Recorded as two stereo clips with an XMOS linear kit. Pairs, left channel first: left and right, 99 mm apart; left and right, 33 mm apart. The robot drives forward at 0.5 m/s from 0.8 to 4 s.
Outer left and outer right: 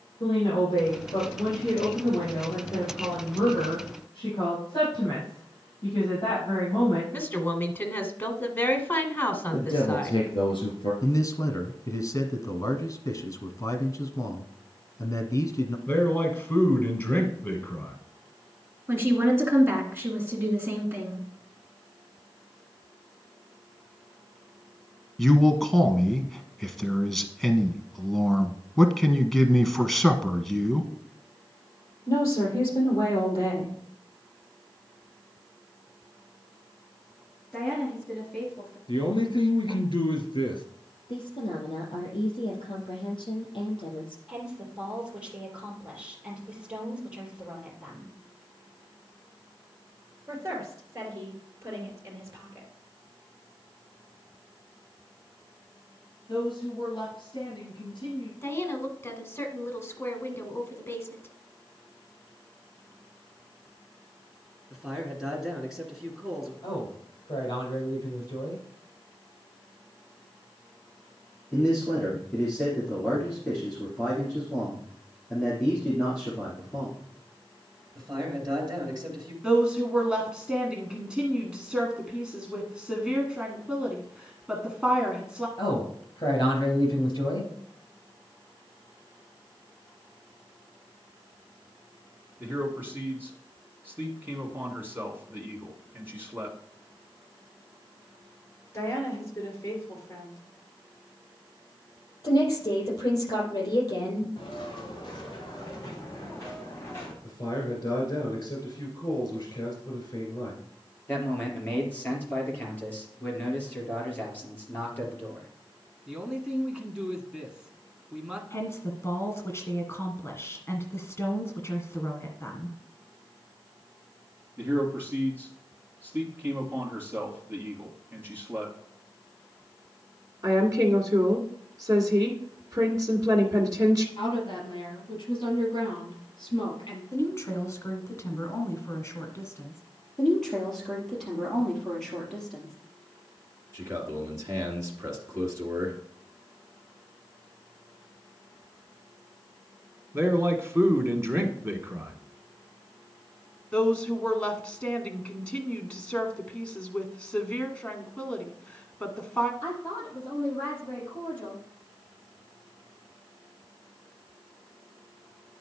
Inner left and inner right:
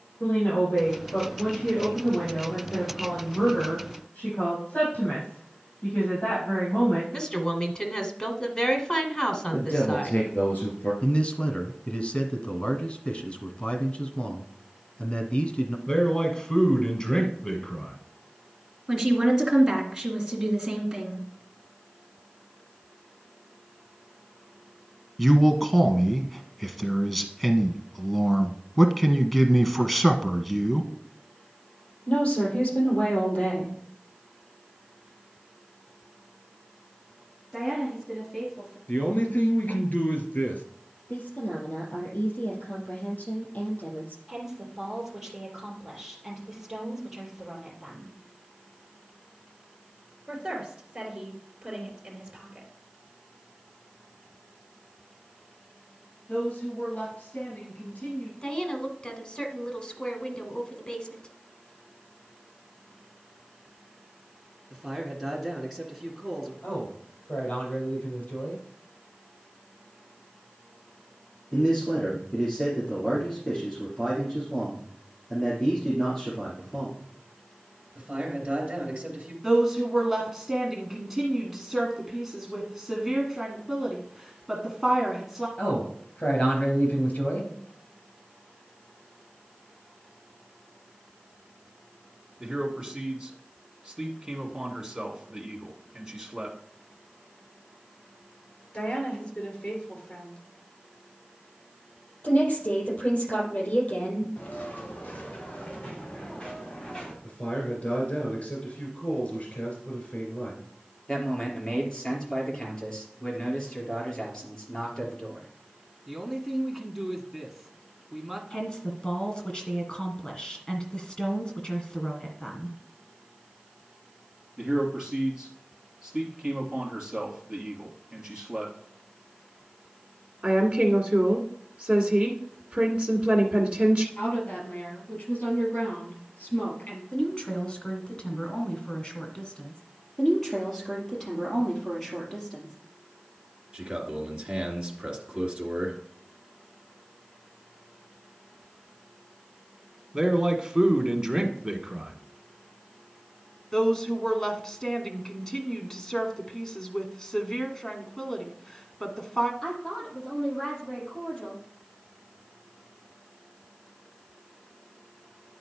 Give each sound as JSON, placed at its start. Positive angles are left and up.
{"t": 0.2, "sound": "a woman speaking", "side_deg": 65, "distance_m": 5.0}
{"t": 7.1, "sound": "a woman speaking", "side_deg": 20, "distance_m": 1.0}
{"t": 9.5, "sound": "a man speaking", "side_deg": 60, "distance_m": 2.5}
{"t": 11.0, "sound": "a man speaking", "side_deg": 40, "distance_m": 1.2}
{"t": 15.9, "sound": "a man speaking", "side_deg": 20, "distance_m": 1.2}
{"t": 18.9, "sound": "a woman speaking", "side_deg": -25, "distance_m": 2.5}
{"t": 25.2, "sound": "a man speaking", "side_deg": 5, "distance_m": 1.1}
{"t": 32.1, "sound": "a woman speaking", "side_deg": 35, "distance_m": 4.5}
{"t": 37.5, "sound": "a woman speaking", "side_deg": 10, "distance_m": 2.5}
{"t": 38.9, "sound": "a man speaking", "side_deg": 60, "distance_m": 3.0}
{"t": 41.1, "sound": "a woman speaking", "side_deg": 65, "distance_m": 4.0}
{"t": 44.3, "sound": "a woman speaking", "side_deg": -10, "distance_m": 3.5}
{"t": 50.3, "sound": "a woman speaking", "side_deg": -30, "distance_m": 3.5}
{"t": 56.3, "sound": "a woman speaking", "side_deg": 55, "distance_m": 2.5}
{"t": 58.4, "sound": "a woman speaking", "side_deg": 25, "distance_m": 1.2}
{"t": 64.7, "sound": "a man speaking", "side_deg": -5, "distance_m": 2.0}
{"t": 66.6, "sound": "a man speaking", "side_deg": 45, "distance_m": 5.5}
{"t": 71.5, "sound": "a man speaking", "side_deg": 10, "distance_m": 3.0}
{"t": 78.0, "sound": "a man speaking", "side_deg": -40, "distance_m": 2.5}
{"t": 79.4, "sound": "a woman speaking", "side_deg": -10, "distance_m": 1.2}
{"t": 85.6, "sound": "a man speaking", "side_deg": 45, "distance_m": 4.0}
{"t": 92.4, "sound": "a man speaking", "side_deg": -20, "distance_m": 1.6}
{"t": 98.7, "sound": "a woman speaking", "side_deg": 30, "distance_m": 3.5}
{"t": 102.2, "sound": "a woman speaking", "side_deg": 40, "distance_m": 3.5}
{"t": 104.4, "sound": "footsteps", "side_deg": 55, "distance_m": 3.5}
{"t": 107.2, "sound": "a man speaking", "side_deg": 40, "distance_m": 2.5}
{"t": 111.1, "sound": "a man speaking", "side_deg": 20, "distance_m": 3.5}
{"t": 116.1, "sound": "a man speaking", "side_deg": -10, "distance_m": 1.5}
{"t": 118.5, "sound": "a woman speaking", "side_deg": 30, "distance_m": 1.8}
{"t": 124.6, "sound": "a man speaking", "side_deg": -25, "distance_m": 2.5}
{"t": 130.4, "sound": "a woman speaking", "side_deg": -40, "distance_m": 1.9}
{"t": 134.2, "sound": "a woman speaking", "side_deg": 55, "distance_m": 4.0}
{"t": 137.1, "sound": "a woman speaking", "side_deg": 30, "distance_m": 1.7}
{"t": 140.2, "sound": "a woman speaking", "side_deg": 5, "distance_m": 4.0}
{"t": 143.7, "sound": "a man speaking", "side_deg": -35, "distance_m": 2.5}
{"t": 150.1, "sound": "a man speaking", "side_deg": -30, "distance_m": 1.1}
{"t": 153.7, "sound": "a woman speaking", "side_deg": 15, "distance_m": 1.3}
{"t": 159.6, "sound": "a woman speaking", "side_deg": 20, "distance_m": 4.0}